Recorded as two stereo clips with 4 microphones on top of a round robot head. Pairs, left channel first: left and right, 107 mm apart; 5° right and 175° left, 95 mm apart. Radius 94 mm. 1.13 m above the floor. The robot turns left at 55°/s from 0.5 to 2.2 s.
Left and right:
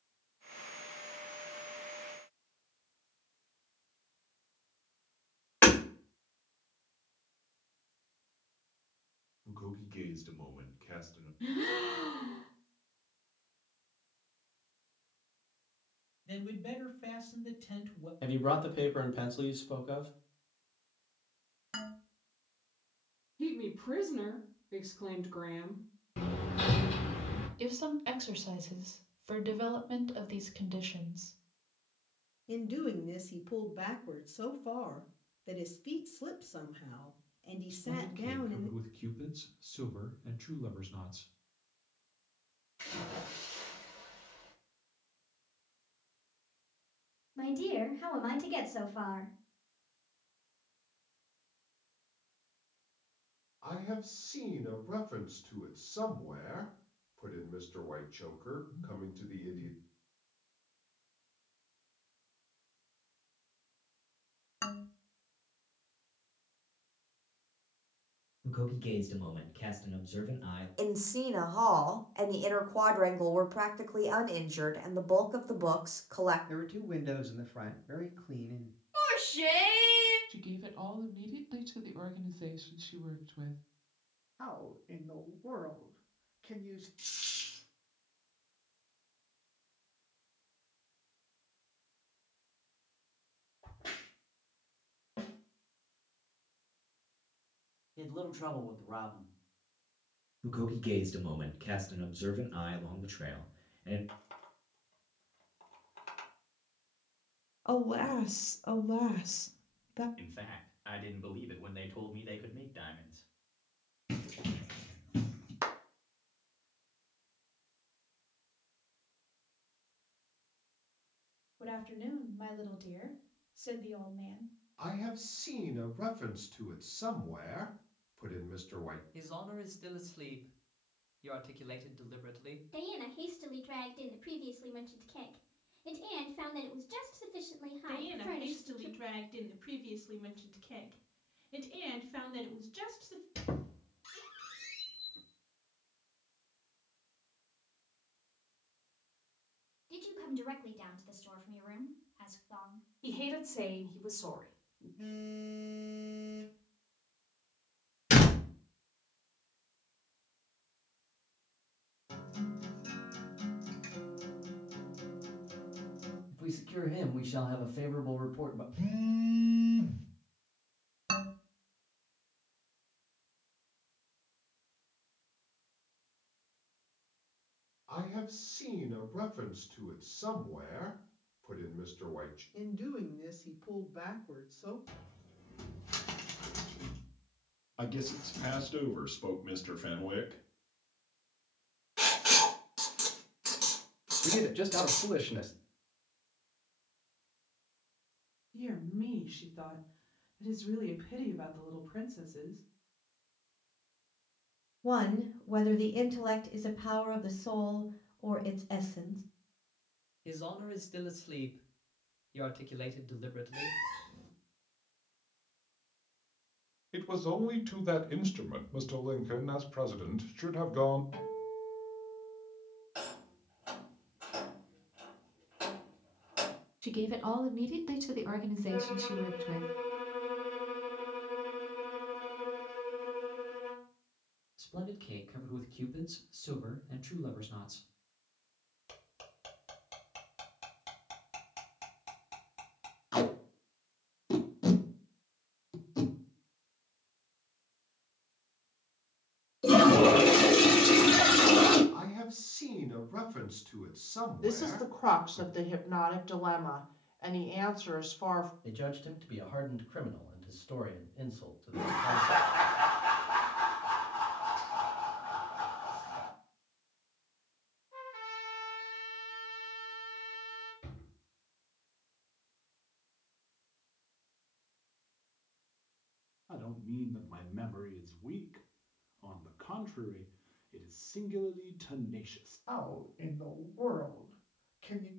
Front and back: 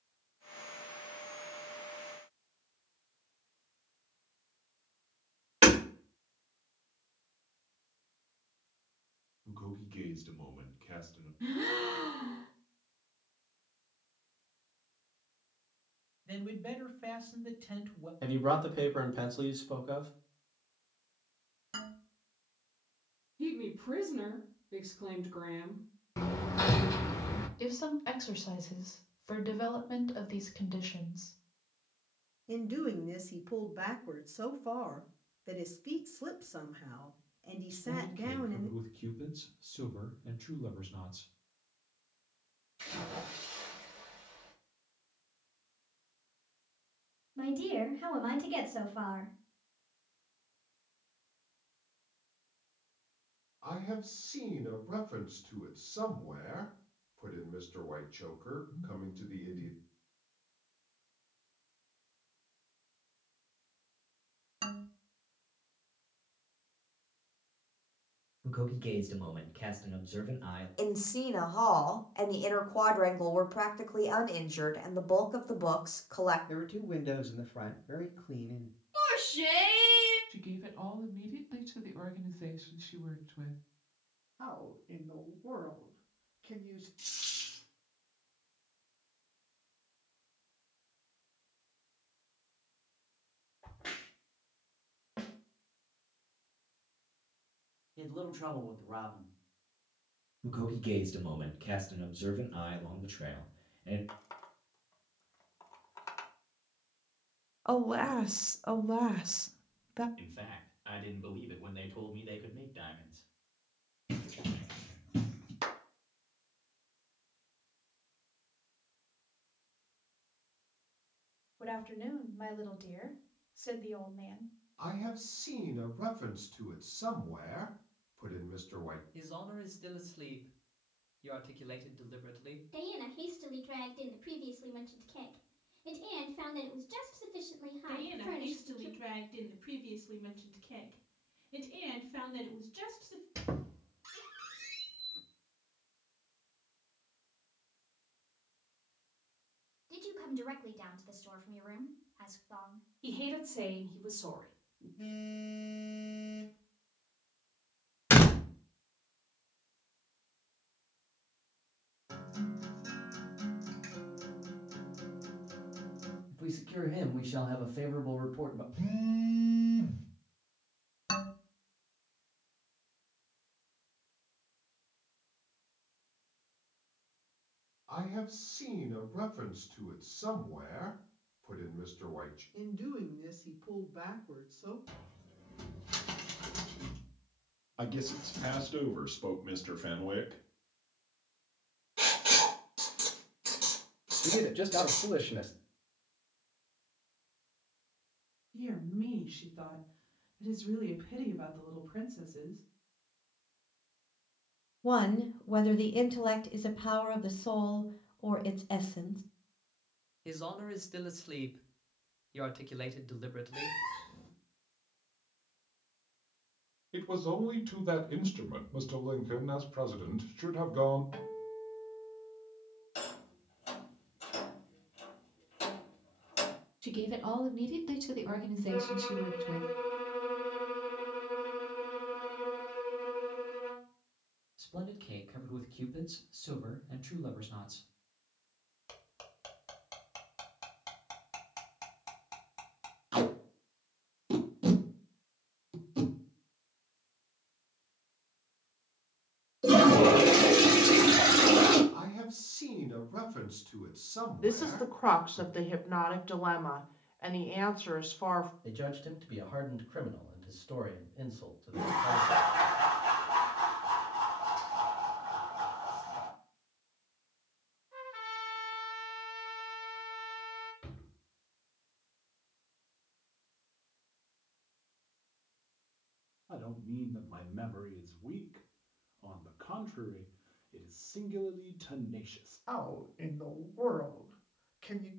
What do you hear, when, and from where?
5.6 s hammering: 160° left, 1.8 m
9.4 s a man speaking: 155° left, 1.3 m
11.4 s a gasp: 115° left, 1.2 m
16.3 s a man speaking: 105° left, 1.3 m
18.2 s a man speaking: 130° left, 1.0 m
21.7 s a man speaking: 175° right, 1.1 m
23.4 s a woman speaking: 170° left, 2.5 m
26.2 s hammering: 55° left, 0.6 m
27.6 s a woman speaking: 60° right, 0.5 m
32.5 s a woman speaking: 115° left, 0.9 m
37.7 s a man speaking: 175° left, 2 m
42.8 s a splash: 160° left, 1.5 m
47.4 s a woman speaking: 150° left, 1.3 m
53.6 s a man speaking: 155° left, 1.4 m
58.7 s a phone buzzing: 130° left, 1.2 m
64.6 s a man speaking: 160° left, 0.7 m
68.4 s a man speaking: 100° left, 1.2 m
70.8 s a woman speaking: 40° right, 0.6 m
76.5 s a man speaking: straight ahead, 0.5 m
78.9 s a shout: 155° left, 2.5 m
80.3 s a woman speaking: 125° right, 0.7 m
84.4 s a man speaking: straight behind, 1.9 m
87.0 s a dropped coin: 170° left, 1.0 m
93.6 s a crack: 65° left, 0.6 m
95.2 s a snare drum: 90° left, 0.9 m
98.0 s a man speaking: 145° left, 2 m
100.4 s a man speaking: 170° right, 1.4 m
104.1 s a running tap: 50° left, 0.5 m
107.7 s a woman speaking: 95° left, 0.5 m
110.2 s a man speaking: 165° left, 1.6 m
114.1 s running footsteps: straight behind, 1.4 m; by 115.5 s 120° left, 1.2 m
115.6 s a clap: 160° right, 0.9 m
121.6 s a woman speaking: 60° left, 1.2 m
124.8 s a man speaking: straight behind, 2 m
129.1 s a man speaking: straight behind, 1.5 m
132.7 s a woman speaking: 145° left, 2 m
137.9 s a woman speaking: straight behind, 1.9 m
143.3 s a squeak: 115° left, 0.9 m
149.9 s a woman speaking: 120° left, 1.4 m
153.0 s a woman speaking: 155° left, 1.9 m
155.0 s a phone buzzing: 10° left, 0.6 m
158.1 s a door slam: 60° left, 0.5 m
162.1 s a guitar: 125° left, 1.2 m
166.3 s a man speaking: 125° left, 1.7 m
168.7 s a phone buzzing: 155° right, 0.6 m
171.1 s a man speaking: 45° right, 0.6 m
177.9 s a man speaking: 155° left, 1.5 m
182.5 s a woman speaking: 140° left, 1.7 m
184.9 s a cupboard door: 145° left, 1.0 m
187.8 s a man speaking: 135° left, 1.2 m
192.0 s writing: 175° right, 1.6 m
194.2 s a man speaking: 175° left, 2 m
198.5 s a woman speaking: 155° left, 1.2 m
204.8 s a woman speaking: 30° left, 0.6 m
210.2 s a man speaking: 90° left, 0.8 m
213.5 s a cat meowing: 55° right, 0.6 m
216.9 s a man speaking: 175° left, 1.1 m
221.1 s a guitar: 105° left, 1.4 m
222.9 s a rattle: 10° right, 0.5 m
226.8 s a woman speaking: 160° right, 1.0 m
228.7 s a violin: 50° left, 0.9 m
234.6 s a man speaking: 145° left, 2 m
238.9 s cutlery clinking: 50° left, 1.0 m
243.1 s tape being pulled: 145° left, 0.7 m
249.6 s a toilet flushing: 130° left, 1.2 m
251.9 s a man speaking: 170° left, 2 m
254.4 s a woman speaking: 60° left, 0.8 m
258.6 s a man speaking: 130° left, 1.7 m
261.7 s laughter: 165° left, 2.5 m
267.9 s a trumpet: 105° left, 1.2 m
270.8 s a drawer: 70° left, 1.2 m
276.5 s a man speaking: 175° left, 1.9 m
282.7 s a man speaking: 85° left, 1.3 m